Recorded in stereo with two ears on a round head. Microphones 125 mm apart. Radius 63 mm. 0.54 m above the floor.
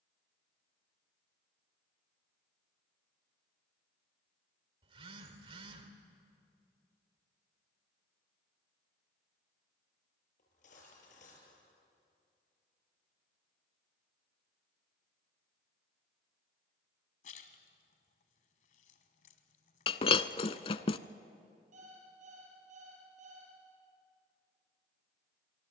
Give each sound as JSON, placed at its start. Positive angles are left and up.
{"t": 4.8, "sound": "a phone buzzing", "side_deg": -40, "distance_m": 1.9}
{"t": 10.4, "sound": "cutlery clinking", "side_deg": 55, "distance_m": 6.5}
{"t": 17.2, "sound": "a splash", "side_deg": 65, "distance_m": 1.8}
{"t": 19.9, "sound": "breaking glass", "side_deg": 40, "distance_m": 0.7}
{"t": 21.7, "sound": "an alarm clock", "side_deg": -60, "distance_m": 7.0}